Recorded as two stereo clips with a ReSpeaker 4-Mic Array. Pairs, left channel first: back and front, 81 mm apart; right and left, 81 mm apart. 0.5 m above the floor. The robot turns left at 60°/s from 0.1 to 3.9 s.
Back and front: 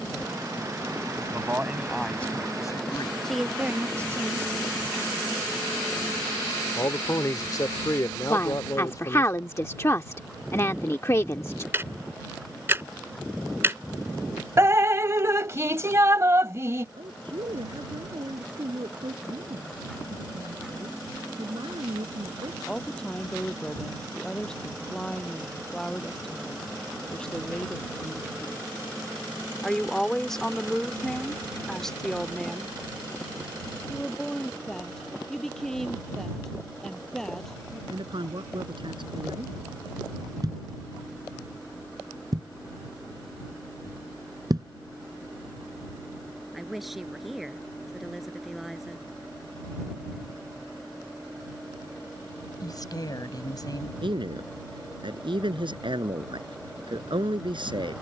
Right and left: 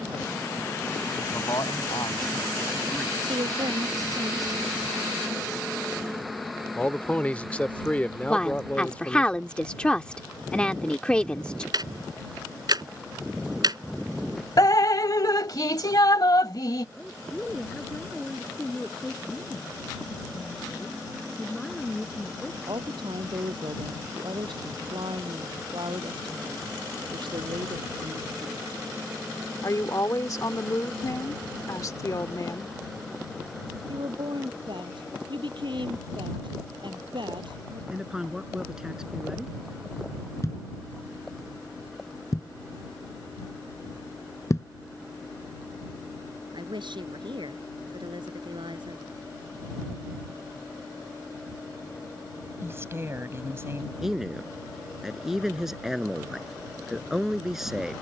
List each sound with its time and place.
1.2 s a man speaking: 45° right; by 3.1 s 160° right
3.2 s a woman speaking: 95° left; by 4.6 s 55° left
6.8 s a man speaking: 155° right
8.3 s a woman speaking: 155° right
11.7 s ticking: 60° left
14.6 s dripping: 55° right
16.9 s a woman speaking: 10° right
22.7 s a woman speaking: 100° left
29.6 s a woman speaking: 100° right
33.9 s a woman speaking: 95° left
37.9 s a man speaking: 10° left
40.4 s a thud: 40° right
46.5 s a woman speaking: 90° left
52.6 s a woman speaking: 145° left
54.0 s a man speaking: 5° left